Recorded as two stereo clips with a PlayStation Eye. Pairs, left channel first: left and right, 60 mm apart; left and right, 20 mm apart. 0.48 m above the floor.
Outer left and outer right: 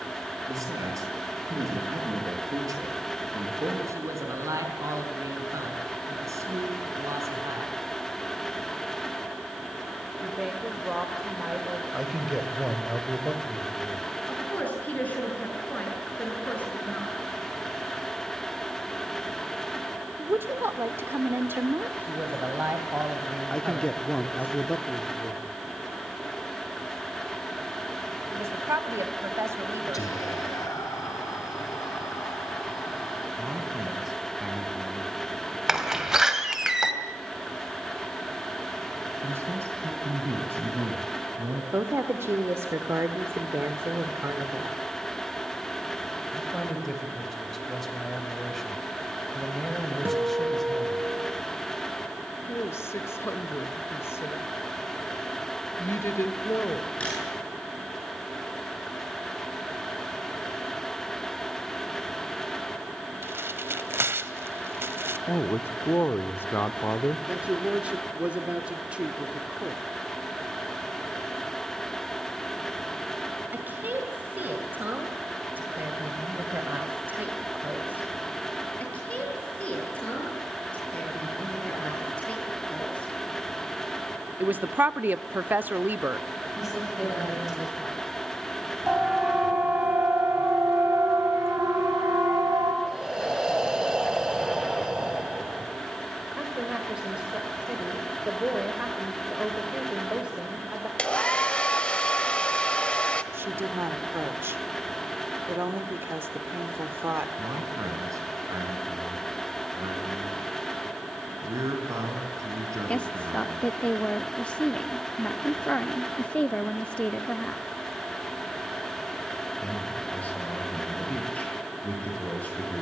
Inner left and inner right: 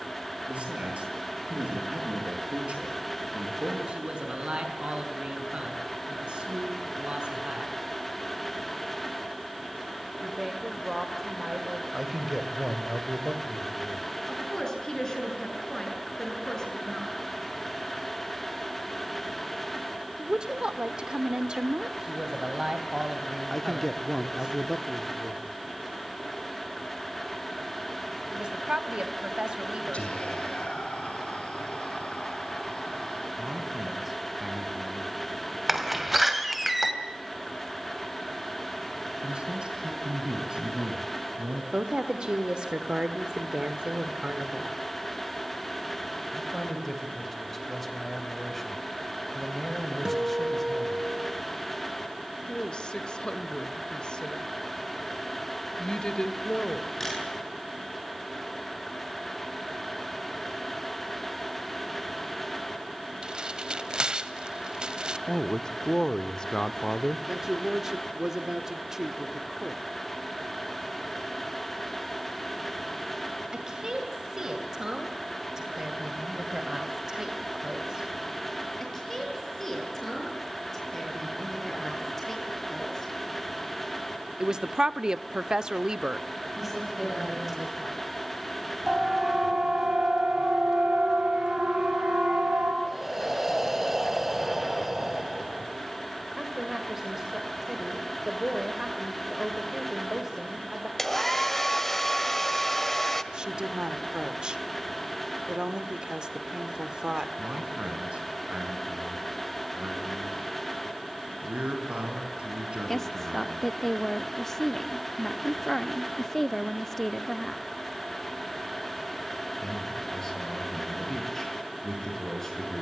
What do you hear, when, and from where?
0.5 s a man speaking: 70° right (ahead or behind), 9 m
3.9 s a man speaking: 60° right (ahead or behind), 5.5 m
10.2 s a woman speaking: 10° right (ahead or behind), 2.5 m
11.9 s a man speaking: 5° right (ahead or behind), 2.5 m
14.3 s a woman speaking: 25° left (ahead or behind), 7 m
20.2 s a woman speaking: 40° right (ahead or behind), 1.1 m
22.0 s a man speaking: 35° right (ahead or behind), 2.5 m
23.5 s a man speaking: 15° left (ahead or behind), 0.8 m
28.3 s a woman speaking: 50° right (ahead or behind), 2.5 m
29.9 s whispering: 75° left (ahead or behind), 5.5 m
33.4 s a man speaking: 5° right (ahead or behind), 3.5 m
35.7 s a door slam: 10° right (ahead or behind), 2.5 m
39.2 s a man speaking: 45° right (ahead or behind), 3 m
41.7 s a woman speaking: 45° right (ahead or behind), 1.5 m
46.3 s a man speaking: 5° left (ahead or behind), 3.5 m
50.0 s a guitar: 30° right (ahead or behind), 0.9 m
52.5 s a woman speaking: 45° left (ahead or behind), 1.8 m
57.0 s a camera shutter: 20° left (ahead or behind), 9 m
63.2 s tearing paper: 40° right (ahead or behind), 1.0 m
65.3 s a man speaking: 35° left (ahead or behind), 0.9 m
67.3 s a man speaking: 20° right (ahead or behind), 1.5 m
73.5 s a woman speaking: 30° right (ahead or behind), 2.5 m
78.8 s a woman speaking: 20° left (ahead or behind), 9 m
84.4 s a woman speaking: 30° right (ahead or behind), 0.7 m
86.6 s a woman speaking: 5° right (ahead or behind), 9.5 m
88.9 s a siren: 10° right (ahead or behind), 4.5 m; by 92.7 s 65° right (ahead or behind), 4.5 m
92.8 s breathing: 15° right (ahead or behind), 0.6 m
96.4 s a woman speaking: 15° right (ahead or behind), 2.5 m
101.0 s a hair dryer: 20° left (ahead or behind), 1.3 m
103.3 s a woman speaking: 40° right (ahead or behind), 1.3 m
107.4 s a man speaking: 65° right (ahead or behind), 5 m
112.9 s a woman speaking: 20° left (ahead or behind), 0.7 m
119.6 s a man speaking: 25° left (ahead or behind), 8 m